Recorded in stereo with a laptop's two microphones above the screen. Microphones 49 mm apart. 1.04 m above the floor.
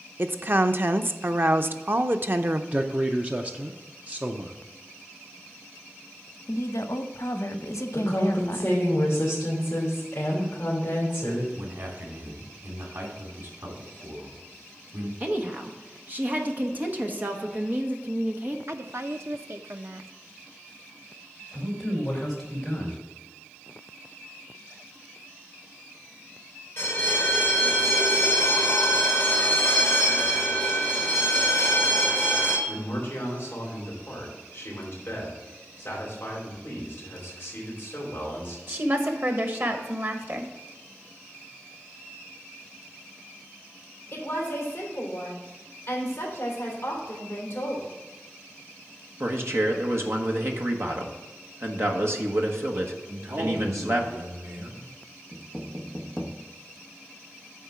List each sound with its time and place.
0.2 s a woman speaking: 40° right (ahead or behind), 0.6 m
2.7 s a man speaking: 30° right (ahead or behind), 0.6 m
6.5 s a woman speaking: 75° left (ahead or behind), 0.8 m
7.9 s a woman speaking: 40° left (ahead or behind), 3 m
11.6 s a man speaking: 60° right (ahead or behind), 3.5 m
15.2 s a woman speaking: 35° right (ahead or behind), 0.9 m
18.7 s a woman speaking: 60° right (ahead or behind), 0.7 m
21.5 s a man speaking: centre (ahead or behind), 3 m
26.8 s a bell: 55° left (ahead or behind), 1.4 m
32.7 s a man speaking: 35° left (ahead or behind), 3.5 m
38.7 s a woman speaking: 50° right (ahead or behind), 1.4 m
44.1 s a woman speaking: 45° left (ahead or behind), 3 m
49.2 s a man speaking: 55° right (ahead or behind), 1.1 m
53.1 s a man speaking: 70° right (ahead or behind), 2 m
55.3 s knocking: 25° right (ahead or behind), 0.9 m